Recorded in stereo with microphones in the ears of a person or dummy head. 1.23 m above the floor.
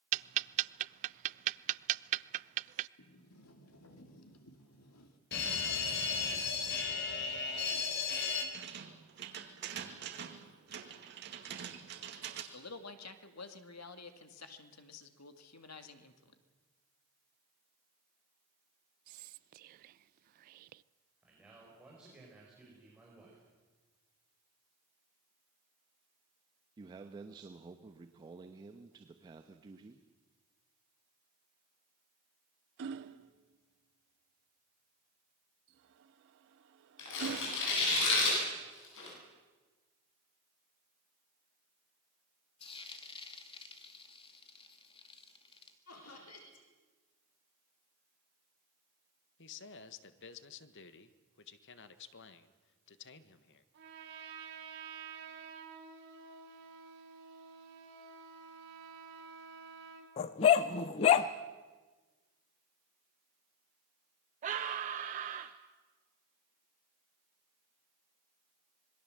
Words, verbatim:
The little white jacket was in reality a concession to Missus Gould's humanizing influence. Student radio. I now once again ask you to be my wife. You have then some hope of recalling him to the path of duty? He says that business and duty, which he cannot explain, detain him here.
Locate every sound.
0.1 s ticking: 40° right (ahead or behind), 0.6 m
3.0 s a sliding door: 90° left, 2.5 m
5.3 s a fire alarm: 60° left (ahead or behind), 3.5 m
8.5 s a rattle: 55° right (ahead or behind), 2 m
12.5 s a man speaking: 85° left, 2 m
19.1 s whispering: 50° right (ahead or behind), 0.6 m
21.2 s a man speaking: 5° right (ahead or behind), 5.5 m
26.8 s a man speaking: 25° right (ahead or behind), 1.2 m
32.8 s hammering: 60° right (ahead or behind), 1.1 m
37.0 s tearing paper: 70° left (ahead or behind), 10 m
42.6 s frying: 30° left (ahead or behind), 2 m
45.9 s laughter: 75° left (ahead or behind), 4 m
49.4 s a man speaking: 65° left (ahead or behind), 1.6 m
53.7 s a trumpet: 65° right (ahead or behind), 7 m
60.2 s a dog barking: 30° left (ahead or behind), 0.7 m
64.4 s a scream: 40° right (ahead or behind), 0.8 m